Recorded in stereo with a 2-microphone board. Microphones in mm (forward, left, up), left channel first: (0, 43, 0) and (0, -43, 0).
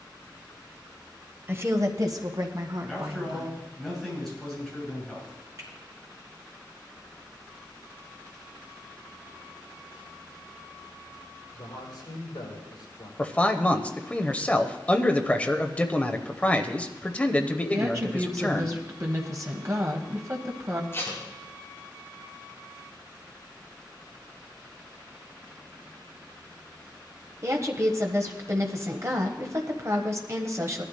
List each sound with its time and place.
1.5 s a woman speaking: 30° right (ahead or behind), 1.0 m; by 3.8 s 70° right (ahead or behind), 3 m
2.8 s a man speaking: centre (ahead or behind), 7 m
5.6 s a finger snap: 45° right (ahead or behind), 3.5 m
11.5 s a man speaking: 65° left (ahead or behind), 7.5 m
13.2 s a man speaking: 15° left (ahead or behind), 0.9 m
17.7 s a woman speaking: 40° right (ahead or behind), 1.2 m
20.9 s tape being pulled: 30° left (ahead or behind), 3 m
27.4 s a woman speaking: 40° right (ahead or behind), 1.2 m